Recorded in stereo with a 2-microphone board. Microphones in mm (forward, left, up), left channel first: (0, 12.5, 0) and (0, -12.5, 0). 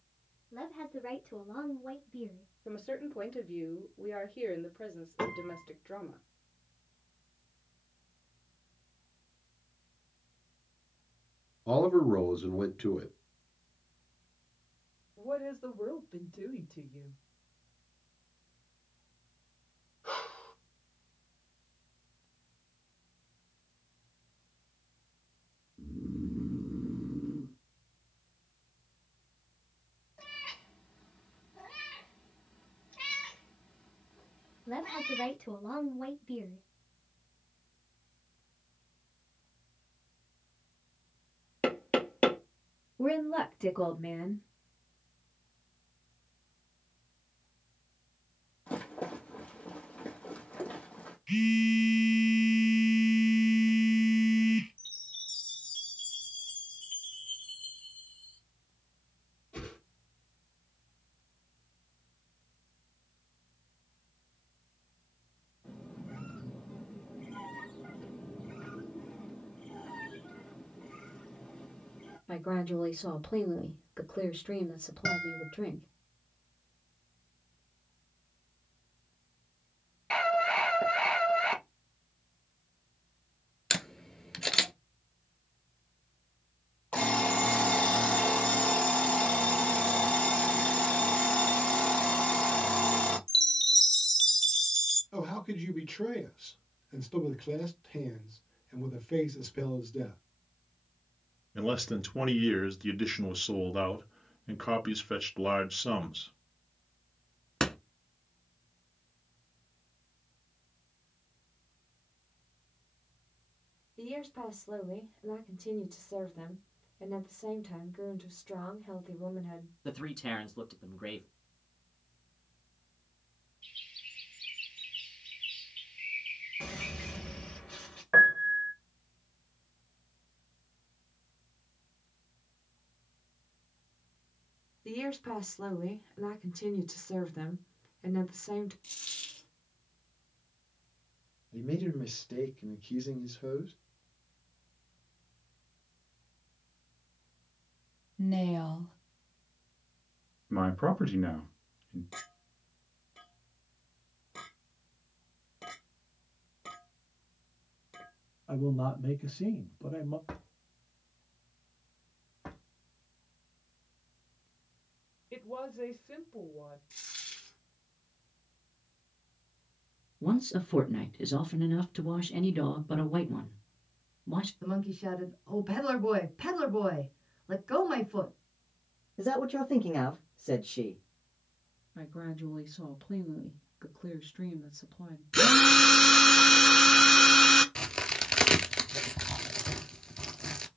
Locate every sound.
0.5 s a woman speaking: 55° left (ahead or behind), 2 m; by 2.5 s 40° left (ahead or behind), 1.9 m
2.6 s a woman speaking: 60° left (ahead or behind), 3 m
5.2 s a piano: 40° left (ahead or behind), 1.8 m
11.7 s a man speaking: 45° left (ahead or behind), 1.5 m
15.2 s a woman speaking: 70° left (ahead or behind), 3 m
20.0 s breathing: 65° left (ahead or behind), 1.1 m
25.8 s snoring: centre (ahead or behind), 0.7 m
30.2 s a cat meowing: 75° left (ahead or behind), 3.5 m
34.7 s a woman speaking: 55° left (ahead or behind), 2.5 m
41.6 s knocking: 65° left (ahead or behind), 2 m
43.0 s a woman speaking: 45° left (ahead or behind), 3 m
48.7 s a rattle: 80° left, 2.5 m
51.3 s a phone buzzing: 5° right (ahead or behind), 0.7 m
54.8 s a chime: 50° left (ahead or behind), 1.5 m
59.5 s a whoosh: 60° left (ahead or behind), 3.5 m
65.6 s a squeak: 55° left (ahead or behind), 3 m
72.3 s a woman speaking: 55° left (ahead or behind), 3.5 m
75.0 s a guitar: 30° left (ahead or behind), 1.4 m
80.1 s a scream: 40° left (ahead or behind), 1.9 m
83.7 s a camera shutter: 20° left (ahead or behind), 1.0 m
86.9 s an alarm clock: 65° left (ahead or behind), 2 m
93.3 s a chime: 15° left (ahead or behind), 0.6 m
95.1 s a man speaking: 25° left (ahead or behind), 3 m
101.5 s a man speaking: 5° left (ahead or behind), 1.3 m
107.6 s a door slam: 20° left (ahead or behind), 0.8 m
114.0 s a woman speaking: 30° left (ahead or behind), 3 m
119.8 s a man speaking: 25° left (ahead or behind), 1.2 m
123.6 s a bird: 55° left (ahead or behind), 3 m
126.6 s a gunshot: 55° left (ahead or behind), 3 m
128.1 s a piano: 35° right (ahead or behind), 0.7 m
134.8 s a woman speaking: 35° left (ahead or behind), 1.6 m
138.8 s a dropped coin: 70° left (ahead or behind), 1.8 m
141.5 s a man speaking: 30° left (ahead or behind), 2.5 m
148.2 s a woman speaking: 20° left (ahead or behind), 3 m
150.5 s a man speaking: 20° left (ahead or behind), 1.7 m
152.1 s a clink: 20° left (ahead or behind), 2.5 m
158.5 s a man speaking: 55° left (ahead or behind), 3.5 m
160.3 s a drawer: 10° left (ahead or behind), 1.5 m
165.3 s a woman speaking: 65° left (ahead or behind), 3.5 m
166.9 s a dropped coin: 65° left (ahead or behind), 3 m
170.2 s a man speaking: 45° left (ahead or behind), 2.5 m
174.6 s a woman speaking: 30° right (ahead or behind), 1.8 m
179.2 s a man speaking: 50° left (ahead or behind), 2.5 m
181.9 s a woman speaking: 30° left (ahead or behind), 2 m
185.3 s a drill: 20° left (ahead or behind), 0.6 m
187.8 s a crack: 35° left (ahead or behind), 0.7 m